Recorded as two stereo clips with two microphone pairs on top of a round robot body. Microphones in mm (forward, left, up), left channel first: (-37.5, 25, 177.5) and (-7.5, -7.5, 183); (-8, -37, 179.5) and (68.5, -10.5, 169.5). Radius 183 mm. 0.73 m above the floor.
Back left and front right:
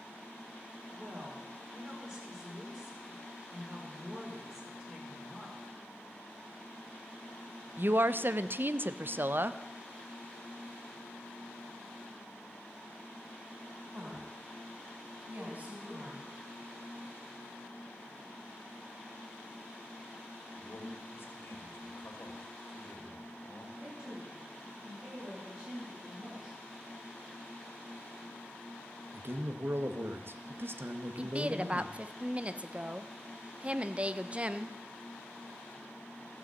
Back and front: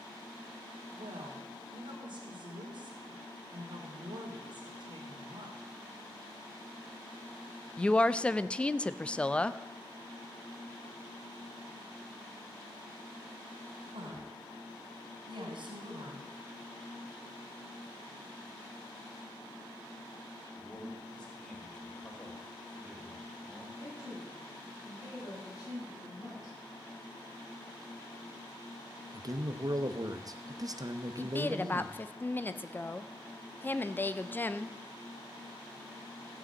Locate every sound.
0.9 s a woman speaking: 30° left, 2.5 m
7.8 s a woman speaking: 80° right, 0.6 m
13.9 s a woman speaking: 10° left, 3 m
20.6 s a man speaking: 120° left, 2.5 m
23.8 s a woman speaking: 115° right, 6.5 m
29.1 s a man speaking: 15° right, 0.9 m
31.2 s a woman speaking: 100° right, 0.7 m